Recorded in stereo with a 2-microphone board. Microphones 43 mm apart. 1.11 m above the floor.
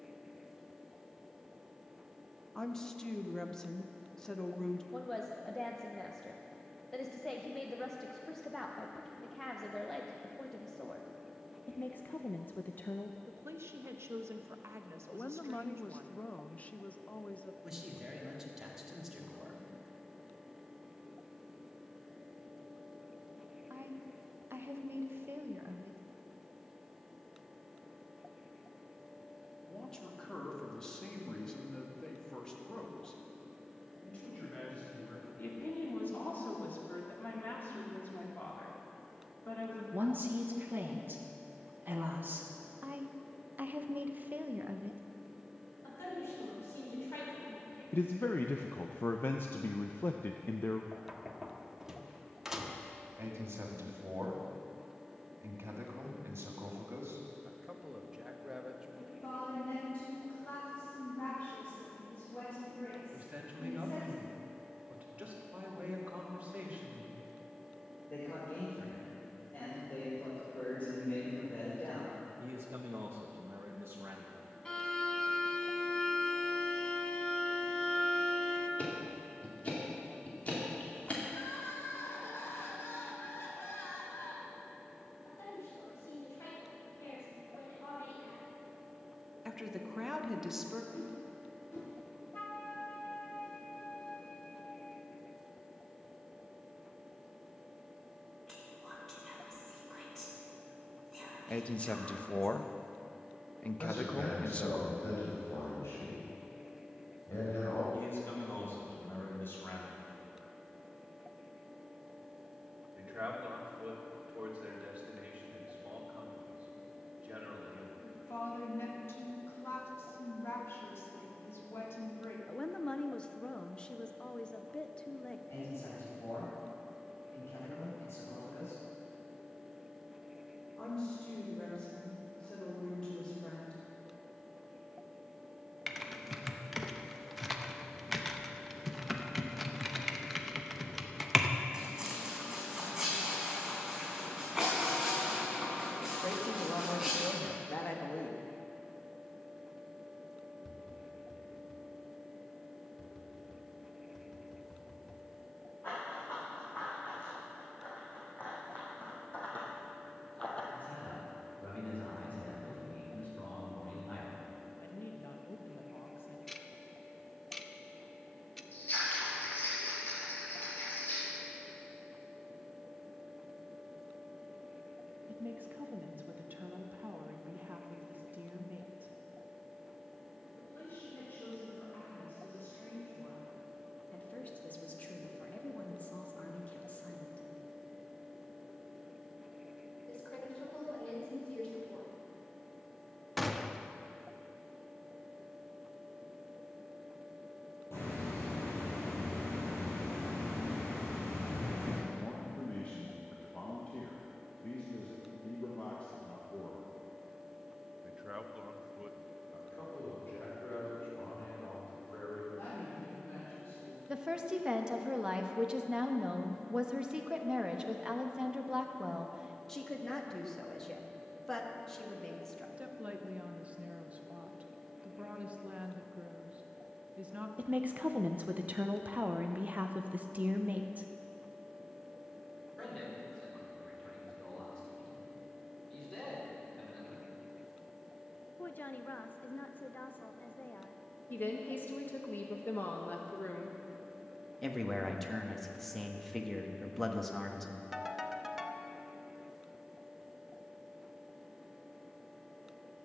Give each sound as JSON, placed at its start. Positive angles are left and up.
{"t": 2.5, "sound": "a woman speaking", "side_deg": 15, "distance_m": 0.9}
{"t": 4.9, "sound": "a woman speaking", "side_deg": 10, "distance_m": 0.7}
{"t": 11.7, "sound": "a woman speaking", "side_deg": 45, "distance_m": 0.5}
{"t": 13.3, "sound": "a woman speaking", "side_deg": -85, "distance_m": 0.9}
{"t": 15.1, "sound": "a woman speaking", "side_deg": 35, "distance_m": 0.5}
{"t": 17.6, "sound": "a man speaking", "side_deg": -10, "distance_m": 2.0}
{"t": 23.7, "sound": "a woman speaking", "side_deg": -65, "distance_m": 1.0}
{"t": 29.6, "sound": "a man speaking", "side_deg": 15, "distance_m": 1.8}
{"t": 34.0, "sound": "a man speaking", "side_deg": 30, "distance_m": 4.5}
{"t": 35.4, "sound": "a woman speaking", "side_deg": 50, "distance_m": 2.5}
{"t": 39.9, "sound": "a woman speaking", "side_deg": -50, "distance_m": 1.3}
{"t": 42.8, "sound": "a woman speaking", "side_deg": -45, "distance_m": 0.7}
{"t": 45.8, "sound": "a woman speaking", "side_deg": 85, "distance_m": 5.0}
{"t": 47.9, "sound": "a man speaking", "side_deg": 50, "distance_m": 0.5}
{"t": 50.9, "sound": "knocking", "side_deg": -15, "distance_m": 1.2}
{"t": 53.2, "sound": "a man speaking", "side_deg": -85, "distance_m": 2.0}
{"t": 57.5, "sound": "a man speaking", "side_deg": -15, "distance_m": 1.2}
{"t": 59.0, "sound": "a woman speaking", "side_deg": 45, "distance_m": 3.0}
{"t": 63.1, "sound": "a man speaking", "side_deg": -35, "distance_m": 2.5}
{"t": 68.1, "sound": "a man speaking", "side_deg": 45, "distance_m": 4.5}
{"t": 72.4, "sound": "a man speaking", "side_deg": -70, "distance_m": 1.1}
{"t": 74.7, "sound": "a violin", "side_deg": 20, "distance_m": 1.3}
{"t": 78.8, "sound": "ticking", "side_deg": 35, "distance_m": 2.5}
{"t": 81.3, "sound": "crying", "side_deg": 70, "distance_m": 2.0}
{"t": 85.2, "sound": "a woman speaking", "side_deg": 80, "distance_m": 5.0}
{"t": 89.5, "sound": "a woman speaking", "side_deg": -10, "distance_m": 1.0}
{"t": 90.9, "sound": "a whoosh", "side_deg": 60, "distance_m": 4.5}
{"t": 92.3, "sound": "a flute", "side_deg": 30, "distance_m": 1.1}
{"t": 98.5, "sound": "whispering", "side_deg": 10, "distance_m": 4.0}
{"t": 101.5, "sound": "a man speaking", "side_deg": 30, "distance_m": 0.7}
{"t": 103.8, "sound": "a man speaking", "side_deg": 85, "distance_m": 4.5}
{"t": 107.9, "sound": "a man speaking", "side_deg": 60, "distance_m": 3.0}
{"t": 113.0, "sound": "a man speaking", "side_deg": -35, "distance_m": 2.5}
{"t": 118.0, "sound": "a woman speaking", "side_deg": 70, "distance_m": 1.9}
{"t": 122.5, "sound": "a woman speaking", "side_deg": 20, "distance_m": 0.6}
{"t": 125.5, "sound": "a man speaking", "side_deg": 80, "distance_m": 5.0}
{"t": 130.8, "sound": "a woman speaking", "side_deg": 35, "distance_m": 3.0}
{"t": 135.9, "sound": "typing on a keyboard", "side_deg": 0, "distance_m": 0.8}
{"t": 141.7, "sound": "footsteps", "side_deg": -15, "distance_m": 4.0}
{"t": 146.2, "sound": "a woman speaking", "side_deg": 50, "distance_m": 1.5}
{"t": 150.7, "sound": "tapping", "side_deg": 10, "distance_m": 1.4}
{"t": 155.8, "sound": "running footsteps", "side_deg": 50, "distance_m": 6.0}
{"t": 160.7, "sound": "a man speaking", "side_deg": 40, "distance_m": 5.0}
{"t": 164.8, "sound": "a woman speaking", "side_deg": 60, "distance_m": 1.3}
{"t": 166.5, "sound": "ticking", "side_deg": 10, "distance_m": 0.7}
{"t": 168.7, "sound": "scissors", "side_deg": 60, "distance_m": 4.5}
{"t": 175.3, "sound": "a woman speaking", "side_deg": -50, "distance_m": 0.9}
{"t": 180.6, "sound": "a woman speaking", "side_deg": 50, "distance_m": 4.0}
{"t": 184.1, "sound": "a woman speaking", "side_deg": 35, "distance_m": 1.7}
{"t": 190.1, "sound": "a woman speaking", "side_deg": 25, "distance_m": 3.5}
{"t": 193.4, "sound": "a gunshot", "side_deg": 0, "distance_m": 0.6}
{"t": 197.9, "sound": "a hiss", "side_deg": 70, "distance_m": 5.0}
{"t": 202.1, "sound": "a man speaking", "side_deg": 35, "distance_m": 1.4}
{"t": 208.0, "sound": "a man speaking", "side_deg": -15, "distance_m": 0.7}
{"t": 209.5, "sound": "a man speaking", "side_deg": 55, "distance_m": 4.5}
{"t": 212.6, "sound": "a woman speaking", "side_deg": 65, "distance_m": 3.5}
{"t": 214.1, "sound": "a woman speaking", "side_deg": -20, "distance_m": 1.1}
{"t": 219.7, "sound": "a woman speaking", "side_deg": 10, "distance_m": 1.5}
{"t": 222.8, "sound": "a woman speaking", "side_deg": -35, "distance_m": 1.0}
{"t": 227.6, "sound": "a woman speaking", "side_deg": -40, "distance_m": 0.6}
{"t": 232.8, "sound": "a man speaking", "side_deg": 20, "distance_m": 4.0}
{"t": 238.6, "sound": "a woman speaking", "side_deg": 45, "distance_m": 0.7}
{"t": 241.3, "sound": "a woman speaking", "side_deg": 45, "distance_m": 1.5}
{"t": 244.6, "sound": "a man speaking", "side_deg": 5, "distance_m": 1.3}
{"t": 247.9, "sound": "a ringtone", "side_deg": -10, "distance_m": 0.7}